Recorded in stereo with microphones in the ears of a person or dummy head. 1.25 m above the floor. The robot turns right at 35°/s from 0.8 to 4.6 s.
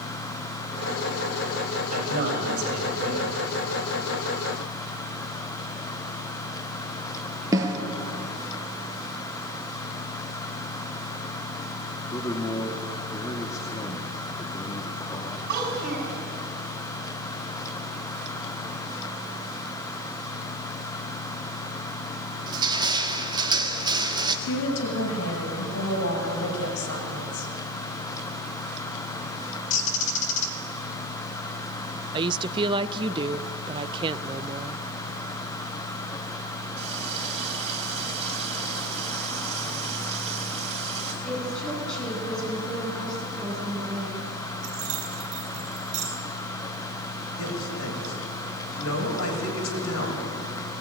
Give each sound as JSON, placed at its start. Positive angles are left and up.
{"t": 1.9, "sound": "a man speaking", "azimuth_deg": -135, "distance_m": 6.5}
{"t": 7.5, "sound": "a snare drum", "side_deg": -15, "distance_m": 4.5}
{"t": 12.1, "sound": "a man speaking", "side_deg": 20, "distance_m": 2.5}
{"t": 15.5, "sound": "a child speaking", "side_deg": -55, "distance_m": 4.5}
{"t": 22.5, "sound": "crushing", "side_deg": -20, "distance_m": 1.8}
{"t": 24.5, "sound": "a woman speaking", "side_deg": 85, "distance_m": 6.5}
{"t": 29.7, "sound": "a bird", "side_deg": 50, "distance_m": 2.5}
{"t": 32.1, "sound": "a woman speaking", "side_deg": -25, "distance_m": 0.6}
{"t": 36.8, "sound": "a running tap", "side_deg": -35, "distance_m": 5.5}
{"t": 41.2, "sound": "a woman speaking", "side_deg": 5, "distance_m": 10.0}
{"t": 44.6, "sound": "keys jangling", "side_deg": -40, "distance_m": 7.5}
{"t": 47.4, "sound": "a man speaking", "side_deg": 85, "distance_m": 7.5}